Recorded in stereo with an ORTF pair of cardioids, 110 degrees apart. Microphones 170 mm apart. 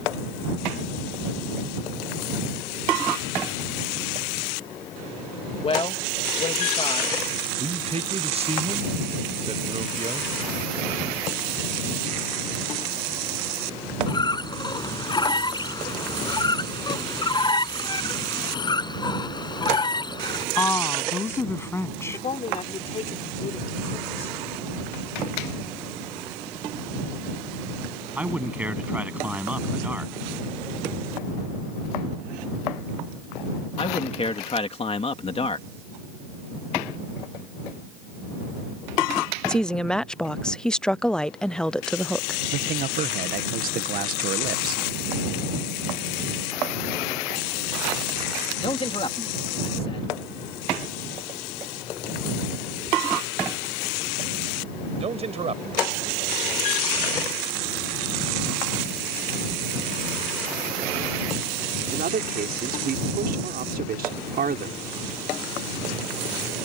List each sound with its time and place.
5.6 s a woman speaking: 35° left
7.6 s a man speaking: 35° right
14.1 s a squeak: 25° left
20.6 s a woman speaking: 15° left
22.1 s a woman speaking: 40° left
28.2 s a man speaking: 10° right
33.8 s a man speaking: 35° left
39.5 s a woman speaking: 5° left
42.5 s a man speaking: 60° right
48.6 s a man speaking: 35° left
55.0 s a man speaking: 35° right
61.9 s a man speaking: 65° right